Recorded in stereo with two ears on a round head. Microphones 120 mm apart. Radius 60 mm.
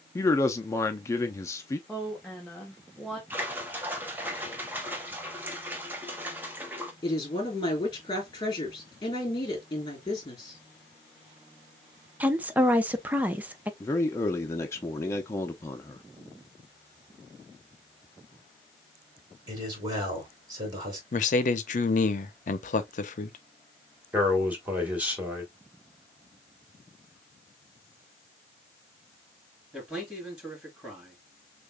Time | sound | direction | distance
0.1 | a man speaking | 20° left (ahead or behind) | 0.5 m
1.9 | a woman speaking | 10° left (ahead or behind) | 1.0 m
3.3 | a splash | 15° right (ahead or behind) | 1.0 m
7.0 | a woman speaking | 30° left (ahead or behind) | 3 m
12.2 | a woman speaking | 10° right (ahead or behind) | 0.6 m
13.8 | a man speaking | 20° left (ahead or behind) | 0.7 m
19.5 | a man speaking | 30° right (ahead or behind) | 3 m
21.1 | a man speaking | 60° left (ahead or behind) | 0.8 m
24.1 | a man speaking | 10° right (ahead or behind) | 1.6 m
29.7 | a man speaking | 5° right (ahead or behind) | 3 m